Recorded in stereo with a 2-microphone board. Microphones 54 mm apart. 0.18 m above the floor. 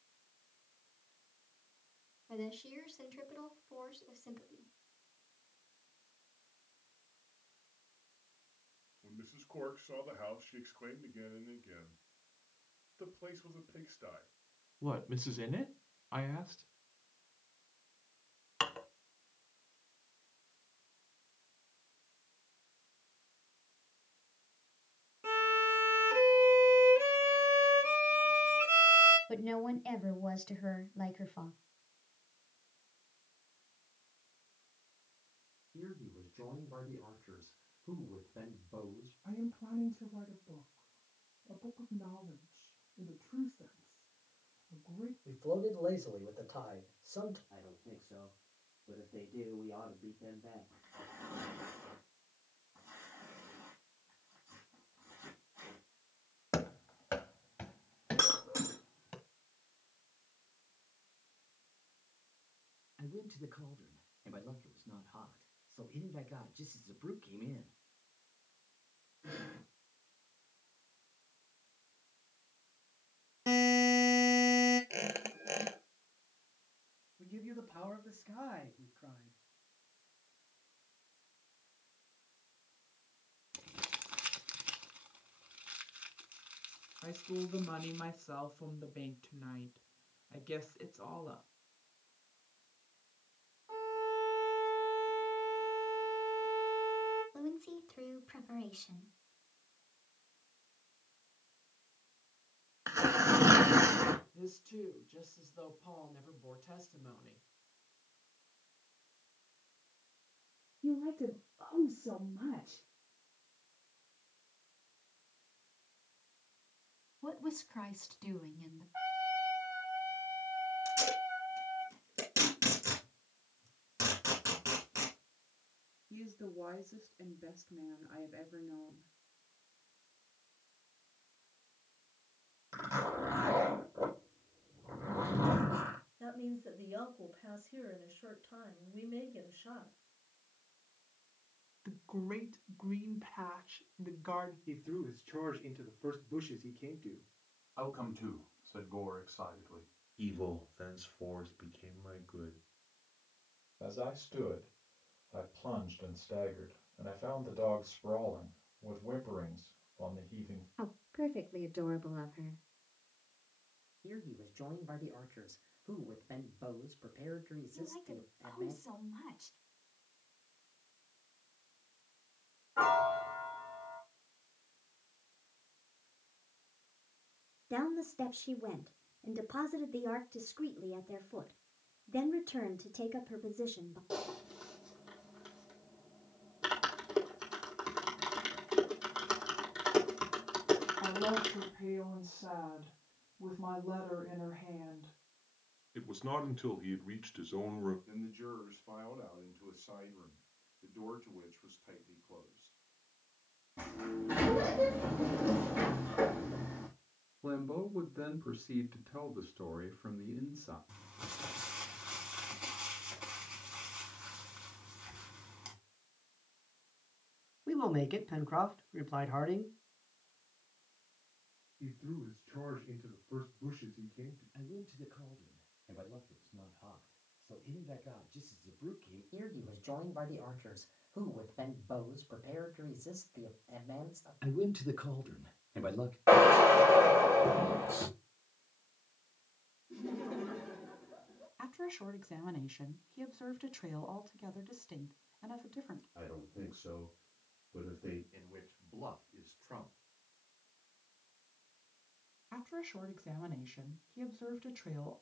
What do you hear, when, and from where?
2.3 s a woman speaking: centre (ahead or behind), 1.8 m
9.0 s a man speaking: 55° right (ahead or behind), 2 m
14.8 s a woman speaking: 25° right (ahead or behind), 1.0 m
18.6 s dishes clattering: 5° left (ahead or behind), 0.8 m
25.2 s a violin: 50° right (ahead or behind), 1.3 m
29.3 s a woman speaking: 20° left (ahead or behind), 1.0 m
35.7 s a man speaking: 50° right (ahead or behind), 5.5 m
39.2 s a woman speaking: 75° right (ahead or behind), 5.5 m
45.2 s a man speaking: 75° right (ahead or behind), 6 m
47.5 s a man speaking: 65° right (ahead or behind), 6.5 m
50.7 s tearing paper: 50° right (ahead or behind), 6 m
56.5 s running footsteps: 75° left (ahead or behind), 0.5 m; by 59.1 s 15° left (ahead or behind), 2.5 m
58.1 s breaking glass: 75° right (ahead or behind), 2.5 m
63.0 s a man speaking: 35° right (ahead or behind), 1.5 m
69.2 s breathing: 55° right (ahead or behind), 3 m
73.5 s a buzzer: 70° right (ahead or behind), 1.7 m
74.9 s a squeak: 60° right (ahead or behind), 0.6 m
77.2 s a man speaking: 40° right (ahead or behind), 3 m
83.5 s crumpling: 30° right (ahead or behind), 0.6 m
87.0 s a woman speaking: 10° left (ahead or behind), 1.7 m
93.7 s a violin: 70° right (ahead or behind), 1.7 m
97.3 s a woman speaking: 5° left (ahead or behind), 1.7 m
102.9 s tearing paper: 70° right (ahead or behind), 0.6 m
104.3 s a woman speaking: 5° left (ahead or behind), 1.7 m
110.8 s a woman speaking: 60° right (ahead or behind), 2.5 m
117.2 s a woman speaking: 15° left (ahead or behind), 1.8 m
118.9 s a trumpet: 65° right (ahead or behind), 4.5 m
120.8 s tape being pulled: 70° right (ahead or behind), 4.5 m
126.1 s a woman speaking: 60° right (ahead or behind), 3 m
132.7 s a zipper: 70° right (ahead or behind), 5.5 m
136.2 s a woman speaking: 45° right (ahead or behind), 4.5 m
141.8 s a woman speaking: 25° right (ahead or behind), 1.3 m
144.7 s a man speaking: 30° right (ahead or behind), 3 m
147.8 s a man speaking: 50° right (ahead or behind), 6 m
150.2 s a man speaking: 10° right (ahead or behind), 2.5 m
153.8 s a man speaking: 70° right (ahead or behind), 3 m
160.8 s a woman speaking: 35° right (ahead or behind), 1.4 m
164.0 s a man speaking: 65° right (ahead or behind), 2 m
167.7 s a woman speaking: centre (ahead or behind), 1.3 m
172.8 s a piano: 50° right (ahead or behind), 3.5 m
177.7 s a woman speaking: 50° right (ahead or behind), 2.5 m
184.1 s typing on a keyboard: 15° right (ahead or behind), 2 m
191.0 s a woman speaking: 45° right (ahead or behind), 5 m
195.9 s a man speaking: 15° right (ahead or behind), 2.0 m
198.1 s a man speaking: 65° right (ahead or behind), 4 m
203.8 s a sliding door: 40° right (ahead or behind), 3 m
207.4 s a man speaking: 40° right (ahead or behind), 2.5 m
210.9 s crumpling: 20° right (ahead or behind), 1.8 m
217.7 s a man speaking: 10° right (ahead or behind), 1.1 m
221.8 s a man speaking: 65° right (ahead or behind), 3.5 m
224.5 s a man speaking: 30° right (ahead or behind), 3.5 m
229.3 s a man speaking: 65° right (ahead or behind), 5 m
234.4 s a man speaking: 25° right (ahead or behind), 2 m
236.3 s a drill: 80° right, 5.5 m
239.9 s laughter: 15° right (ahead or behind), 2.5 m
241.6 s a woman speaking: 15° right (ahead or behind), 1.0 m
246.2 s a man speaking: 65° right (ahead or behind), 5 m
248.3 s a man speaking: 60° right (ahead or behind), 3.5 m
252.5 s a woman speaking: 15° right (ahead or behind), 1.2 m